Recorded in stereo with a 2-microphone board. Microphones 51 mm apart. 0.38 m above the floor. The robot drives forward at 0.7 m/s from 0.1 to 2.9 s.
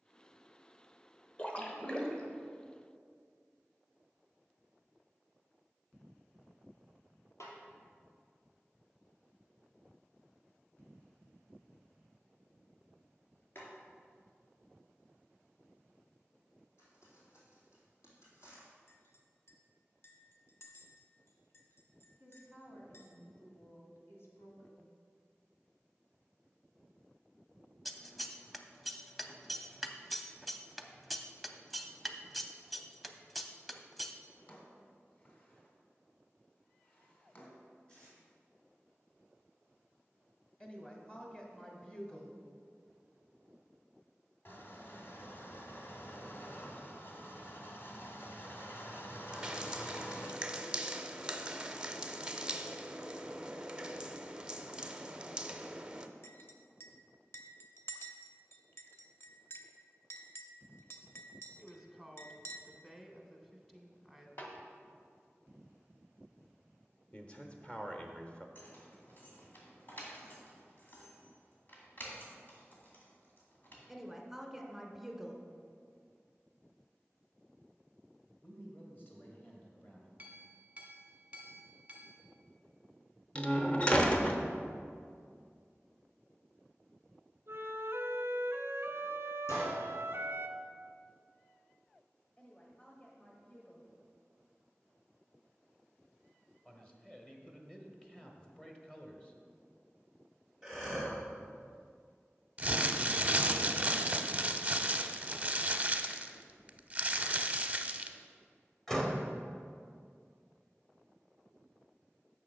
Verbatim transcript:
His power in the world is broken. Anyway, I'll get my bugle. It was called the Bay of the Fifteen Islands. The intense power Avery felt. Anyway, I'll get my bugle. We need weapons to lay a hand on the ground. Anyway, I'll get my bugle. On his head, he put a knitted cap with bright colors.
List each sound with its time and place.
1.4 s a splash: 25° left (ahead or behind), 1.0 m; by 2.3 s 20° left (ahead or behind), 1.4 m
7.4 s a snare drum: 90° left, 2.5 m
13.6 s boiling: 45° left (ahead or behind), 3 m
16.8 s crumpling: 90° left, 3.5 m
18.9 s a clink: 65° left (ahead or behind), 1.3 m
22.2 s a woman speaking: 60° left (ahead or behind), 2.5 m
27.9 s scissors: centre (ahead or behind), 0.6 m
34.3 s a drawer: 35° left (ahead or behind), 1.7 m
37.9 s tape being pulled: 20° left (ahead or behind), 3.5 m
40.6 s a woman speaking: 20° left (ahead or behind), 1.4 m
44.5 s a squeak: 50° left (ahead or behind), 1.0 m
49.3 s dripping: 20° right (ahead or behind), 0.6 m
56.2 s a clink: 55° left (ahead or behind), 0.7 m
61.6 s a woman speaking: 5° left (ahead or behind), 1.0 m
64.4 s a snare drum: 45° left (ahead or behind), 1.3 m
67.1 s a man speaking: 20° left (ahead or behind), 0.9 m
68.5 s keys jangling: 45° left (ahead or behind), 2 m
73.9 s a woman speaking: 5° right (ahead or behind), 1.0 m
78.4 s a man speaking: 40° left (ahead or behind), 2.5 m
80.2 s a clink: 35° right (ahead or behind), 1.2 m
83.3 s a door slam: 25° left (ahead or behind), 0.8 m
87.5 s a flute: 60° right (ahead or behind), 0.7 m
89.5 s a gunshot: 70° left (ahead or behind), 3.5 m
92.4 s a woman speaking: 30° left (ahead or behind), 1.4 m
96.7 s a man speaking: 20° left (ahead or behind), 1.1 m
100.6 s breathing: 5° right (ahead or behind), 3.5 m
102.6 s crumpling: 30° right (ahead or behind), 0.6 m
108.9 s a door slam: 10° left (ahead or behind), 1.0 m